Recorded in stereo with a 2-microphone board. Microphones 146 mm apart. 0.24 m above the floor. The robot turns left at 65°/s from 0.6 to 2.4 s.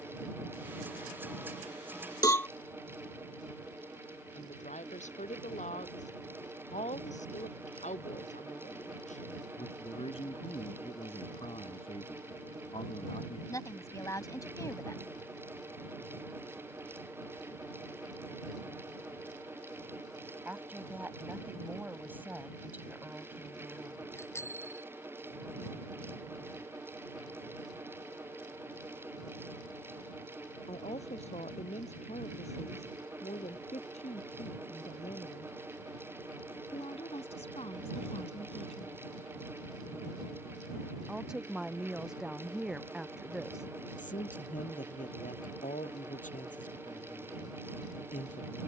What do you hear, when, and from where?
2.2 s a cowbell: 25° left (ahead or behind); by 2.5 s 15° left (ahead or behind)
4.3 s a woman speaking: 60° left (ahead or behind)
9.6 s a man speaking: 50° left (ahead or behind)
13.5 s a woman speaking: 25° left (ahead or behind)
20.4 s a woman speaking: 15° right (ahead or behind)
24.1 s a bicycle bell: 20° left (ahead or behind)
30.7 s a woman speaking: 55° left (ahead or behind)
36.7 s a woman speaking: 50° left (ahead or behind)
41.1 s a woman speaking: 5° right (ahead or behind)
44.0 s a man speaking: 70° left (ahead or behind)